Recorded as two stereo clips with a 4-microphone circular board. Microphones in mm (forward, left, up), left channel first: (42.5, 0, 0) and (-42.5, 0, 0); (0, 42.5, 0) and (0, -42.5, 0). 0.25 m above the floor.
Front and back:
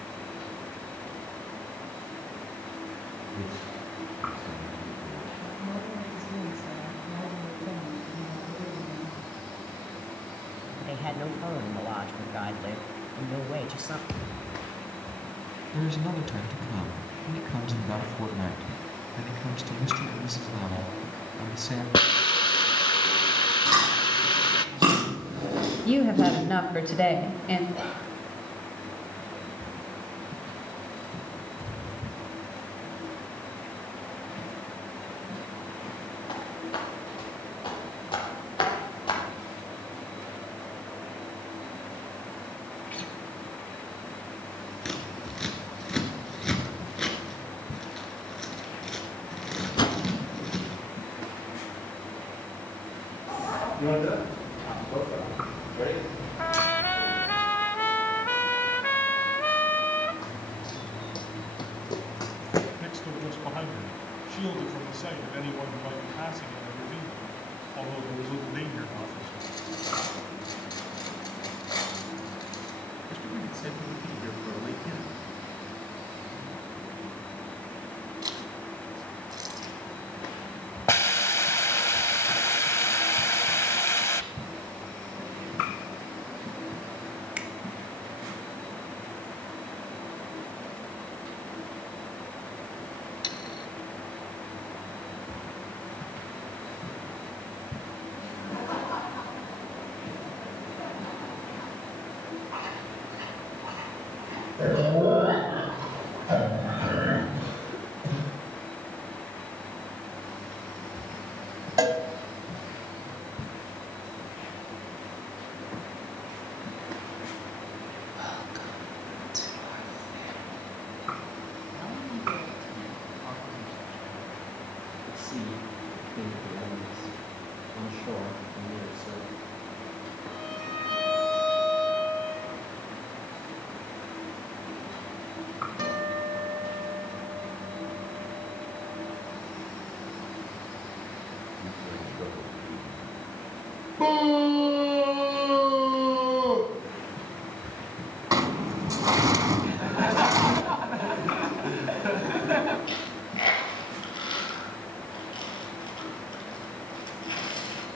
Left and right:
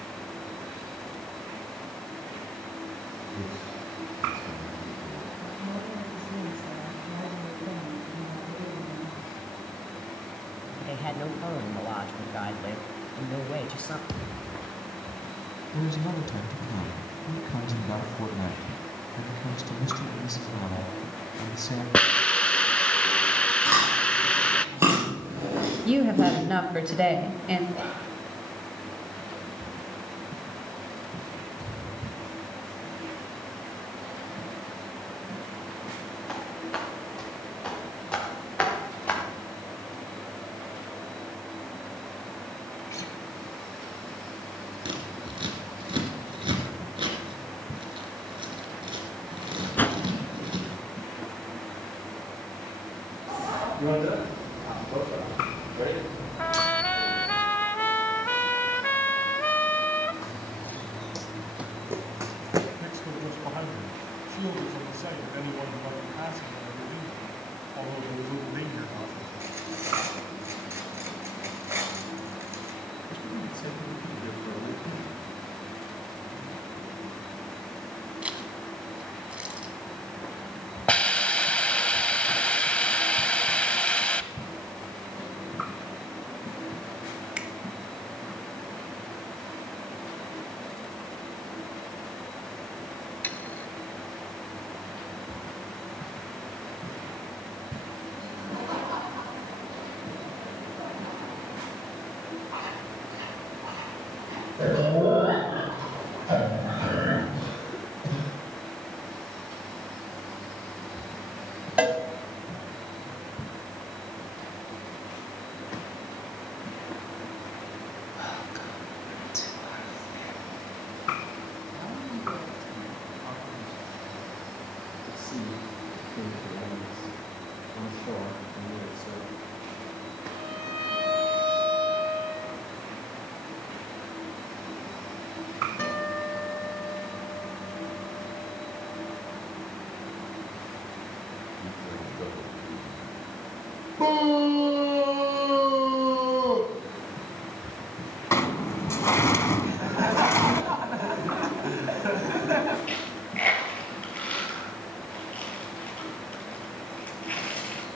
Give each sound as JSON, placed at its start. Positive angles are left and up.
{"t": 3.3, "sound": "a man speaking", "azimuth_deg": -150, "distance_m": 1.8}
{"t": 5.4, "sound": "a woman speaking", "azimuth_deg": -100, "distance_m": 7.0}
{"t": 10.8, "sound": "a man speaking", "azimuth_deg": 130, "distance_m": 1.0}
{"t": 14.1, "sound": "a thud", "azimuth_deg": -105, "distance_m": 1.4}
{"t": 15.7, "sound": "a man speaking", "azimuth_deg": 95, "distance_m": 1.6}
{"t": 21.9, "sound": "a hiss", "azimuth_deg": 15, "distance_m": 0.6}
{"t": 23.6, "sound": "chewing", "azimuth_deg": -150, "distance_m": 6.5}
{"t": 25.9, "sound": "a woman speaking", "azimuth_deg": -35, "distance_m": 1.0}
{"t": 27.7, "sound": "whispering", "azimuth_deg": -120, "distance_m": 1.1}
{"t": 31.6, "sound": "a thud", "azimuth_deg": -45, "distance_m": 9.5}
{"t": 36.3, "sound": "footsteps", "azimuth_deg": 5, "distance_m": 5.5}
{"t": 42.9, "sound": "a guitar", "azimuth_deg": 60, "distance_m": 1.5}
{"t": 44.9, "sound": "scissors", "azimuth_deg": -85, "distance_m": 2.5}
{"t": 49.8, "sound": "a whoosh", "azimuth_deg": 20, "distance_m": 1.0}
{"t": 53.3, "sound": "a bicycle bell", "azimuth_deg": -55, "distance_m": 6.5}
{"t": 56.4, "sound": "a trumpet", "azimuth_deg": 45, "distance_m": 0.5}
{"t": 60.2, "sound": "running footsteps", "azimuth_deg": 40, "distance_m": 0.8}
{"t": 62.8, "sound": "a man speaking", "azimuth_deg": -80, "distance_m": 1.8}
{"t": 69.4, "sound": "cutlery clinking", "azimuth_deg": -35, "distance_m": 2.0}
{"t": 73.1, "sound": "a man speaking", "azimuth_deg": 80, "distance_m": 3.5}
{"t": 78.2, "sound": "a zipper", "azimuth_deg": -165, "distance_m": 1.3}
{"t": 80.9, "sound": "a hiss", "azimuth_deg": 25, "distance_m": 0.7}
{"t": 87.4, "sound": "a finger snap", "azimuth_deg": -140, "distance_m": 0.7}
{"t": 93.2, "sound": "sawing", "azimuth_deg": 20, "distance_m": 0.7}
{"t": 98.2, "sound": "laughter", "azimuth_deg": -60, "distance_m": 9.5}
{"t": 102.5, "sound": "chewing", "azimuth_deg": -135, "distance_m": 8.0}
{"t": 107.3, "sound": "a cough", "azimuth_deg": 125, "distance_m": 5.0}
{"t": 111.8, "sound": "a cowbell", "azimuth_deg": -160, "distance_m": 1.1}
{"t": 118.2, "sound": "whispering", "azimuth_deg": 145, "distance_m": 3.5}
{"t": 121.7, "sound": "a man speaking", "azimuth_deg": -110, "distance_m": 2.5}
{"t": 125.1, "sound": "a man speaking", "azimuth_deg": 110, "distance_m": 3.5}
{"t": 130.3, "sound": "a violin", "azimuth_deg": -85, "distance_m": 6.5}
{"t": 135.8, "sound": "a guitar", "azimuth_deg": 150, "distance_m": 4.0}
{"t": 141.6, "sound": "a man speaking", "azimuth_deg": 135, "distance_m": 3.0}
{"t": 144.0, "sound": "a scream", "azimuth_deg": -110, "distance_m": 1.3}
{"t": 148.3, "sound": "a sliding door", "azimuth_deg": 140, "distance_m": 0.8}
{"t": 149.6, "sound": "laughter", "azimuth_deg": -125, "distance_m": 1.6}
{"t": 152.9, "sound": "a dropped coin", "azimuth_deg": 20, "distance_m": 2.5}